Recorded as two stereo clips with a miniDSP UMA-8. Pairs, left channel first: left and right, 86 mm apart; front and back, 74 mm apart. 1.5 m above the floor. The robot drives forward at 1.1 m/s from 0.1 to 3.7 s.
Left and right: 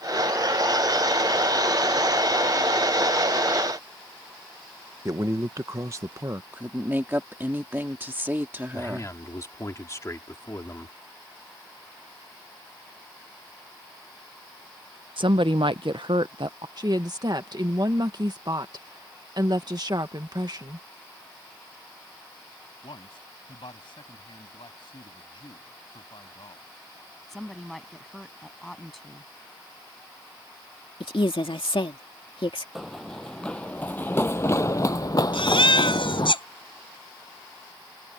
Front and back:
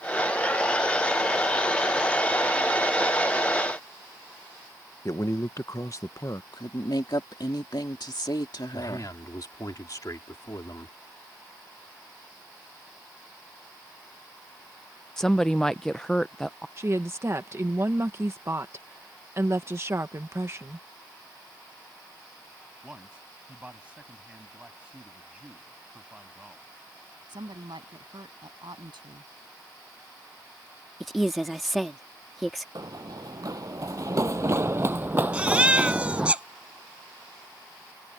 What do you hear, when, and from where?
5.0 s a man speaking: 40° right
6.5 s a woman speaking: 25° right
8.7 s a man speaking: 35° left
15.2 s a woman speaking: 85° right
16.8 s a woman speaking: 125° right
22.8 s a man speaking: 105° left
27.3 s a woman speaking: straight behind
31.0 s a woman speaking: 90° left
32.8 s running footsteps: 175° right; by 36.3 s 105° left
35.3 s a baby crying: 105° left